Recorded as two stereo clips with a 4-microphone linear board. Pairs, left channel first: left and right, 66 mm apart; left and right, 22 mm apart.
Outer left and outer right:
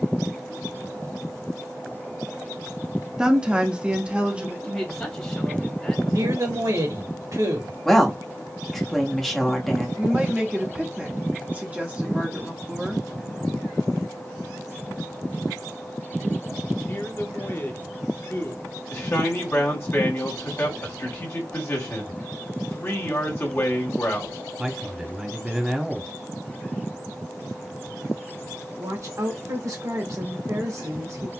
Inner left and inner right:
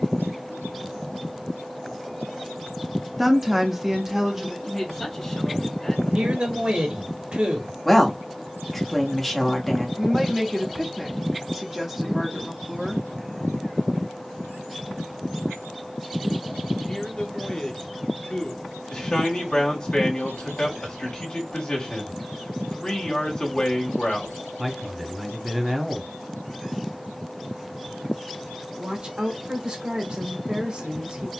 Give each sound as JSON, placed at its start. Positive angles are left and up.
{"t": 3.2, "sound": "a woman speaking", "side_deg": -10, "distance_m": 0.7}
{"t": 4.6, "sound": "a woman speaking", "side_deg": 10, "distance_m": 1.4}
{"t": 6.1, "sound": "a man speaking", "side_deg": -65, "distance_m": 2.5}
{"t": 7.8, "sound": "a woman speaking", "side_deg": 5, "distance_m": 0.9}
{"t": 10.0, "sound": "a woman speaking", "side_deg": -20, "distance_m": 1.1}
{"t": 16.8, "sound": "a man speaking", "side_deg": 40, "distance_m": 0.9}
{"t": 18.9, "sound": "a man speaking", "side_deg": 35, "distance_m": 1.6}
{"t": 24.6, "sound": "a man speaking", "side_deg": -10, "distance_m": 0.8}
{"t": 28.8, "sound": "a woman speaking", "side_deg": -50, "distance_m": 1.6}